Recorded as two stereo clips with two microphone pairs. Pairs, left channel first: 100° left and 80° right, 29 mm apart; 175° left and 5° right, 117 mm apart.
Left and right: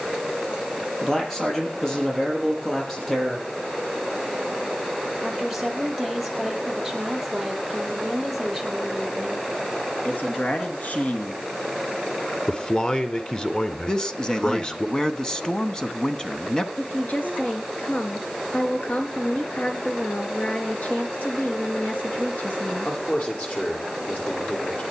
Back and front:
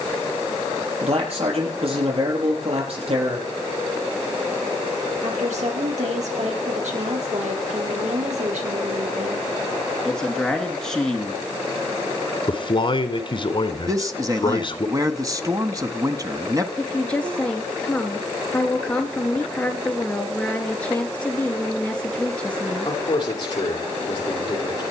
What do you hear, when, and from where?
1.0 s a man speaking: 25° left, 7 m
5.2 s a woman speaking: 5° left, 6 m
10.1 s a man speaking: 90° left, 2.5 m
12.5 s a man speaking: 140° left, 2.0 m
13.9 s a man speaking: 40° left, 1.4 m
16.8 s a woman speaking: 95° left, 3.5 m
22.9 s a man speaking: 125° left, 7.5 m